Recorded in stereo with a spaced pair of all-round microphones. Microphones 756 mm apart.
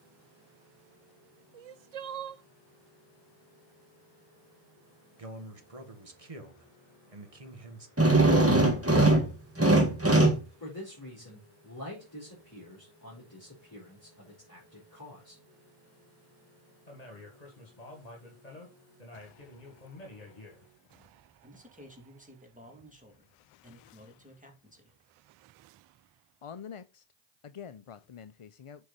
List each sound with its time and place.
1.5 s crying: 55° right (ahead or behind), 0.5 m
5.2 s a man speaking: 50° right (ahead or behind), 1.6 m
8.0 s a drill: 20° right (ahead or behind), 1.6 m
10.6 s a man speaking: 25° left (ahead or behind), 4 m
16.9 s a man speaking: 60° left (ahead or behind), 1.9 m
21.4 s a man speaking: 10° right (ahead or behind), 2.5 m
26.4 s a woman speaking: 50° left (ahead or behind), 0.5 m